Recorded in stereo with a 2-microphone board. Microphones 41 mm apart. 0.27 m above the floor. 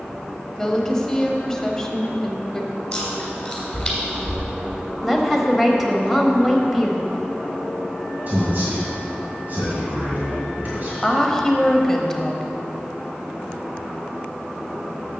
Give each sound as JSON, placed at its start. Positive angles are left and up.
{"t": 0.6, "sound": "a woman speaking", "side_deg": 15, "distance_m": 1.0}
{"t": 2.9, "sound": "chewing", "side_deg": 15, "distance_m": 2.5}
{"t": 5.0, "sound": "a woman speaking", "side_deg": -5, "distance_m": 1.0}
{"t": 8.3, "sound": "a man speaking", "side_deg": -45, "distance_m": 2.0}
{"t": 11.0, "sound": "a woman speaking", "side_deg": 10, "distance_m": 0.9}